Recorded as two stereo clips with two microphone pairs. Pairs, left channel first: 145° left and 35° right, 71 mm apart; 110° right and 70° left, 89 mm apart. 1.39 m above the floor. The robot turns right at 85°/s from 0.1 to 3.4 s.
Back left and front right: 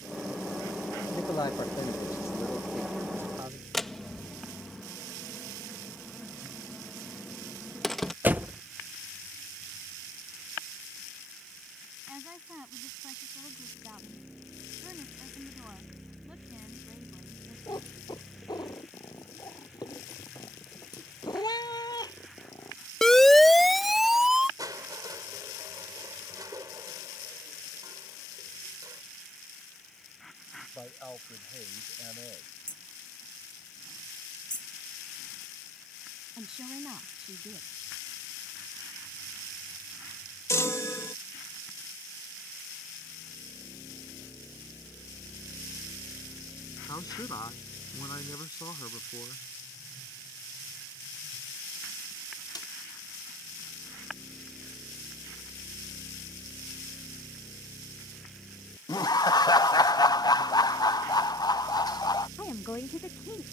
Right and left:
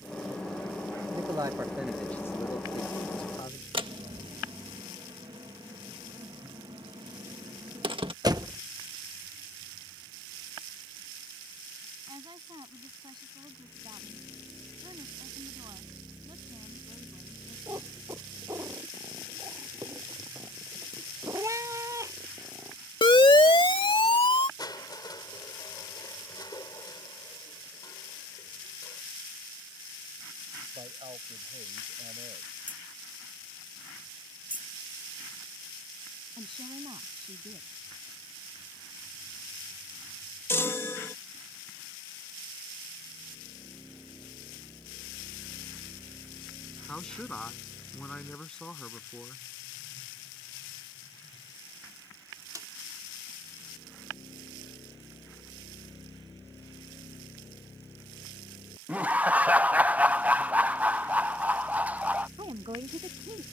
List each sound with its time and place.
1.1 s a man speaking: 95° left; by 3.6 s 75° right
3.7 s a door slam: 55° left
8.2 s a door slam: 25° left
12.1 s a woman speaking: 35° left
17.7 s a cat meowing: 125° left
23.0 s a siren: 135° right; by 24.5 s 120° right
24.6 s crushing: 65° right
30.7 s a man speaking: 55° left
32.7 s hammering: 145° left
36.4 s a woman speaking: 45° left
40.5 s a chime: 170° right
46.9 s a man speaking: 170° left
52.5 s a snare drum: 120° left
58.9 s laughter: 145° left
62.4 s a woman speaking: 85° left